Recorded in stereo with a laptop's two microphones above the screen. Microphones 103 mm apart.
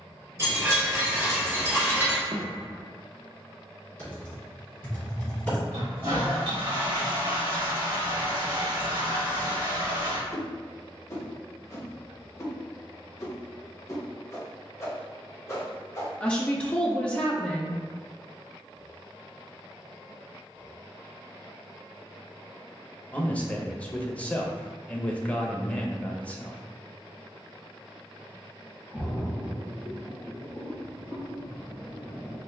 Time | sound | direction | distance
0.4 | a chime | 25° right (ahead or behind) | 1.5 m
2.3 | a thud | 50° right (ahead or behind) | 0.6 m
4.0 | typing on a keyboard | 15° left (ahead or behind) | 1.7 m
5.7 | a toilet flushing | 50° right (ahead or behind) | 1.6 m
10.3 | a whoosh | 30° left (ahead or behind) | 0.8 m
16.2 | a woman speaking | 15° left (ahead or behind) | 0.6 m
23.1 | a man speaking | 15° left (ahead or behind) | 0.8 m
28.9 | a splash | 5° left (ahead or behind) | 1.6 m